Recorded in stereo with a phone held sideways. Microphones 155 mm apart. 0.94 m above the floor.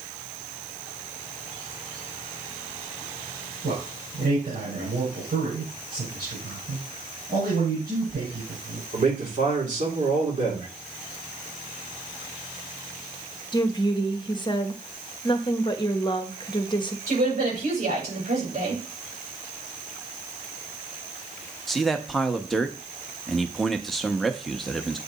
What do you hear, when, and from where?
3.6 s a man speaking: 85° right, 4 m
8.9 s a man speaking: 60° right (ahead or behind), 3 m
13.5 s a woman speaking: 30° left (ahead or behind), 1.0 m
17.1 s a woman speaking: 65° right (ahead or behind), 5 m
21.7 s a man speaking: centre (ahead or behind), 0.8 m